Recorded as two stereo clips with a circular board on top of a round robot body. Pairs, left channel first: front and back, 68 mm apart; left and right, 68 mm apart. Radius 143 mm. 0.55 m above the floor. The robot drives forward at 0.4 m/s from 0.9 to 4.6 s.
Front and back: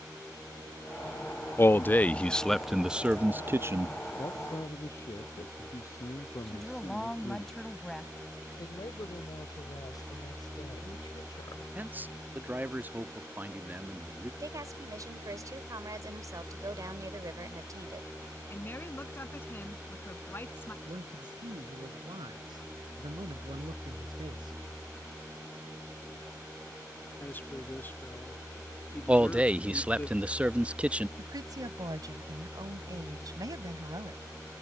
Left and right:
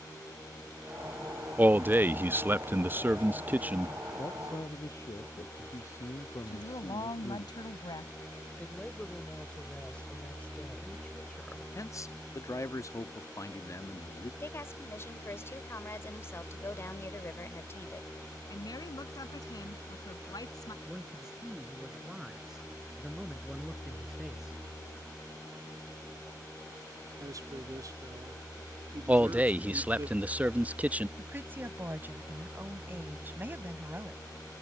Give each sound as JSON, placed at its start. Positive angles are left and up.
{"t": 1.6, "sound": "a man speaking", "azimuth_deg": -35}
{"t": 4.2, "sound": "a man speaking", "azimuth_deg": 45}
{"t": 6.5, "sound": "a woman speaking", "azimuth_deg": 85}
{"t": 8.6, "sound": "a woman speaking", "azimuth_deg": 20}
{"t": 11.8, "sound": "a man speaking", "azimuth_deg": 120}
{"t": 14.4, "sound": "a woman speaking", "azimuth_deg": 145}
{"t": 18.5, "sound": "a woman speaking", "azimuth_deg": 60}
{"t": 20.9, "sound": "a man speaking", "azimuth_deg": -170}
{"t": 27.2, "sound": "a man speaking", "azimuth_deg": -60}
{"t": 29.1, "sound": "a man speaking", "azimuth_deg": -130}
{"t": 31.2, "sound": "a woman speaking", "azimuth_deg": -150}